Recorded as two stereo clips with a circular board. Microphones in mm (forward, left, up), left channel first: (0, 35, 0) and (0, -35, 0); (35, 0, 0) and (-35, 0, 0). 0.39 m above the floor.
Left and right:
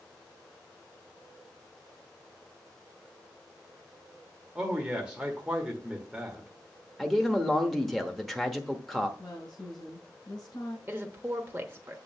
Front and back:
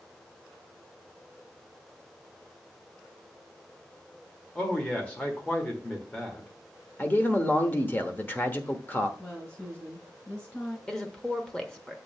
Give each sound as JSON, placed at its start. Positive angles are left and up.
{"t": 4.5, "sound": "a man speaking", "azimuth_deg": -35, "distance_m": 1.4}
{"t": 7.0, "sound": "a man speaking", "azimuth_deg": 5, "distance_m": 1.0}
{"t": 9.2, "sound": "a woman speaking", "azimuth_deg": 65, "distance_m": 5.0}
{"t": 10.9, "sound": "a woman speaking", "azimuth_deg": -70, "distance_m": 0.9}